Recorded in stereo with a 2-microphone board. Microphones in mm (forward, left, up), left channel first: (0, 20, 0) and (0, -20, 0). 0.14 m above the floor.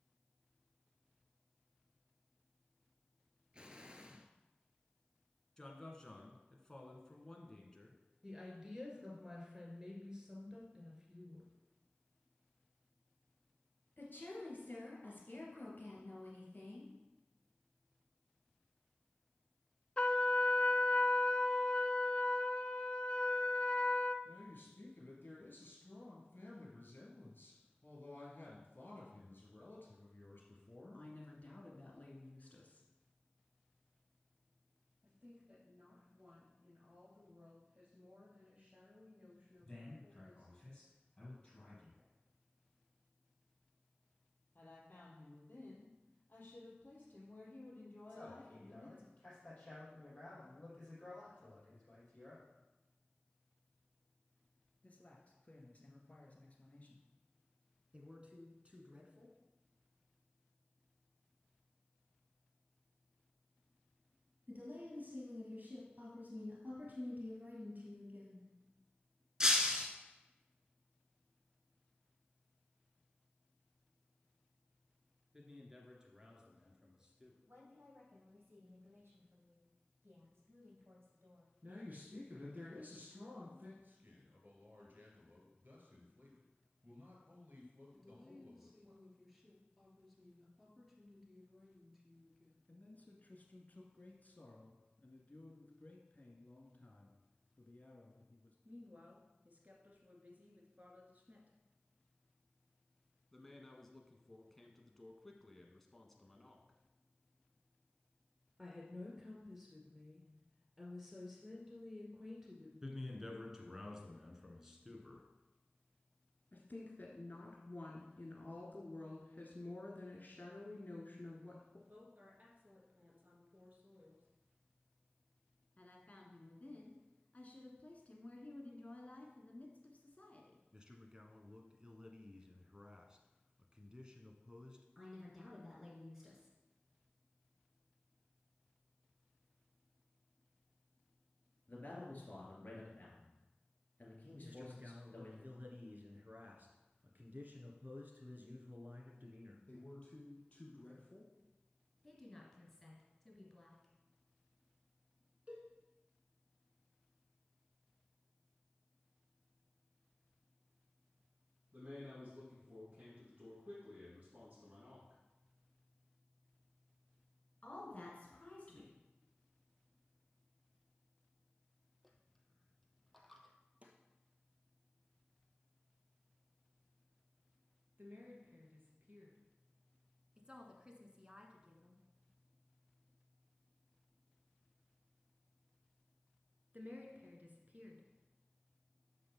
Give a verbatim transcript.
Jean Valjean had fallen from one danger. The ideas of my friend may be summed up in a few words. But surely, sir, a scarecrow can't know anything. Now you speak of it, there is a strong family resemblance, although I hadn't thought of him as a relative of yours before. I never doubted that, Lady Eustace. I think that not one in all the world has more than a shadowy notion of... Then, cried Boniface, I will drive you there. Had I found him within, I should have placed him where he would enjoy life. So, King Jones, cast that shadow from your brow and look as a girl ought to look into White Europe. This lacks clearness and requires an explanation. They were too, too dreadful? The delay in the sailing of your ship offers me an opportunity of writing to you again. Bidney endeavored to rouse the man from his stoop. When can I reckon on receiving information from you? He asked, moving towards the door. Now you speak of it, there is a strong thick skin of a large antelope thus inflated will not only float the whole of the sailing of your ship offers me an opportunity of writing to you again. And then Sir Tristram took great sorrow, and endured with great pain long time, for the arrow that he was... Meanwhile, his captors were busy with Father de Smet. The man I was looking for came to the door quickly in response to my knock. I had no compass with me, and was so slenderly acquainted with... Bidney endeavored to rouse the man from his stupor. I think that not one in all the world has more than a shadowy notion of what... Both are excellent plants on poor soils. Had I found him within, I should have placed him where he would enjoy life in the midst of society. Mister McGowan looked ill at ease and harassed, a condition opposed... I never doubted that, Lady Eustace. The battle was fought on Raven Mountain, and the king's forces, though ill at ease and harassed, a condition opposed to his usual line of demeanor. They were too, too dreadful? They do not consent to be black. The man I was looking for came to the door quickly in response to my knock. All that surprised me. The married pair disappeared. It's all the Christmassy I could give them. The married pair disappeared.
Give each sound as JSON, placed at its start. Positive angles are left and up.
{"t": 3.5, "sound": "an explosion", "side_deg": -25, "distance_m": 0.8}
{"t": 5.6, "sound": "a man speaking", "side_deg": 15, "distance_m": 1.5}
{"t": 8.2, "sound": "a woman speaking", "side_deg": -15, "distance_m": 2.5}
{"t": 14.0, "sound": "a woman speaking", "side_deg": 55, "distance_m": 3.0}
{"t": 20.0, "sound": "a trumpet", "side_deg": 30, "distance_m": 0.5}
{"t": 24.2, "sound": "a man speaking", "side_deg": 55, "distance_m": 3.0}
{"t": 30.9, "sound": "a woman speaking", "side_deg": 35, "distance_m": 2.0}
{"t": 35.0, "sound": "a woman speaking", "side_deg": -30, "distance_m": 3.5}
{"t": 39.6, "sound": "a man speaking", "side_deg": 20, "distance_m": 5.0}
{"t": 44.5, "sound": "a woman speaking", "side_deg": 50, "distance_m": 3.5}
{"t": 48.1, "sound": "a man speaking", "side_deg": 45, "distance_m": 4.0}
{"t": 54.8, "sound": "a man speaking", "side_deg": 35, "distance_m": 2.0}
{"t": 57.9, "sound": "a man speaking", "side_deg": -30, "distance_m": 1.7}
{"t": 64.5, "sound": "a woman speaking", "side_deg": -45, "distance_m": 2.5}
{"t": 69.4, "sound": "breaking glass", "side_deg": -15, "distance_m": 1.2}
{"t": 75.3, "sound": "a man speaking", "side_deg": -15, "distance_m": 2.0}
{"t": 77.5, "sound": "a woman speaking", "side_deg": -65, "distance_m": 5.0}
{"t": 81.6, "sound": "a man speaking", "side_deg": -40, "distance_m": 2.0}
{"t": 83.8, "sound": "a man speaking", "side_deg": -55, "distance_m": 2.5}
{"t": 87.9, "sound": "a woman speaking", "side_deg": 0, "distance_m": 2.5}
{"t": 92.7, "sound": "a man speaking", "side_deg": 45, "distance_m": 1.7}
{"t": 98.7, "sound": "a woman speaking", "side_deg": -40, "distance_m": 2.0}
{"t": 103.3, "sound": "a man speaking", "side_deg": 10, "distance_m": 1.1}
{"t": 108.6, "sound": "a woman speaking", "side_deg": -15, "distance_m": 2.0}
{"t": 112.8, "sound": "a man speaking", "side_deg": -10, "distance_m": 1.7}
{"t": 116.5, "sound": "a woman speaking", "side_deg": 50, "distance_m": 1.6}
{"t": 121.9, "sound": "a woman speaking", "side_deg": -45, "distance_m": 2.5}
{"t": 125.8, "sound": "a woman speaking", "side_deg": 40, "distance_m": 1.6}
{"t": 130.7, "sound": "a man speaking", "side_deg": -20, "distance_m": 1.1}
{"t": 134.9, "sound": "a woman speaking", "side_deg": 0, "distance_m": 2.0}
{"t": 141.7, "sound": "a man speaking", "side_deg": 40, "distance_m": 2.5}
{"t": 144.4, "sound": "a man speaking", "side_deg": -50, "distance_m": 1.7}
{"t": 149.7, "sound": "a man speaking", "side_deg": 30, "distance_m": 3.0}
{"t": 152.0, "sound": "a woman speaking", "side_deg": 5, "distance_m": 2.0}
{"t": 155.5, "sound": "a cowbell", "side_deg": -30, "distance_m": 1.9}
{"t": 161.7, "sound": "a man speaking", "side_deg": -35, "distance_m": 5.0}
{"t": 167.6, "sound": "a woman speaking", "side_deg": 35, "distance_m": 2.0}
{"t": 172.0, "sound": "a dropped coin", "side_deg": 5, "distance_m": 1.2}
{"t": 173.8, "sound": "a snare drum", "side_deg": -40, "distance_m": 1.5}
{"t": 178.0, "sound": "a woman speaking", "side_deg": -55, "distance_m": 3.0}
{"t": 180.4, "sound": "a woman speaking", "side_deg": -25, "distance_m": 1.2}
{"t": 186.7, "sound": "a woman speaking", "side_deg": -45, "distance_m": 1.6}